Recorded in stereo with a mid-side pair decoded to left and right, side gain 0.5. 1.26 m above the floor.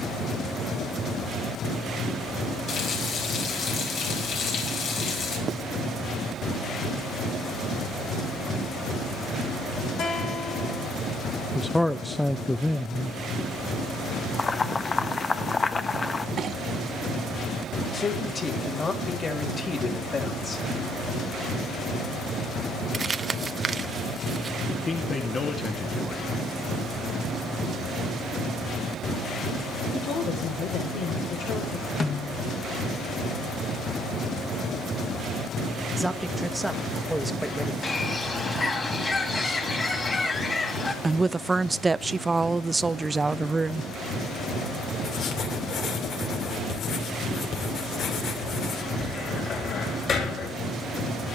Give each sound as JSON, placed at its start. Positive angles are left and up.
{"t": 2.7, "sound": "a running tap", "azimuth_deg": 60, "distance_m": 5.0}
{"t": 5.5, "sound": "writing", "azimuth_deg": -50, "distance_m": 1.0}
{"t": 10.0, "sound": "a guitar", "azimuth_deg": 55, "distance_m": 3.5}
{"t": 11.6, "sound": "a man speaking", "azimuth_deg": 5, "distance_m": 0.7}
{"t": 14.4, "sound": "boiling", "azimuth_deg": 30, "distance_m": 0.9}
{"t": 16.4, "sound": "a clink", "azimuth_deg": -45, "distance_m": 1.6}
{"t": 17.9, "sound": "a man speaking", "azimuth_deg": 40, "distance_m": 4.5}
{"t": 22.9, "sound": "crumpling", "azimuth_deg": -30, "distance_m": 0.9}
{"t": 24.7, "sound": "a man speaking", "azimuth_deg": 35, "distance_m": 2.5}
{"t": 29.9, "sound": "a woman speaking", "azimuth_deg": 65, "distance_m": 4.0}
{"t": 32.0, "sound": "a snare drum", "azimuth_deg": 30, "distance_m": 1.7}
{"t": 36.0, "sound": "a man speaking", "azimuth_deg": -5, "distance_m": 1.5}
{"t": 37.8, "sound": "a bird", "azimuth_deg": 30, "distance_m": 3.5}
{"t": 41.0, "sound": "a woman speaking", "azimuth_deg": -20, "distance_m": 0.7}
{"t": 45.0, "sound": "writing", "azimuth_deg": 65, "distance_m": 3.0}
{"t": 49.0, "sound": "a cupboard door", "azimuth_deg": 50, "distance_m": 7.0}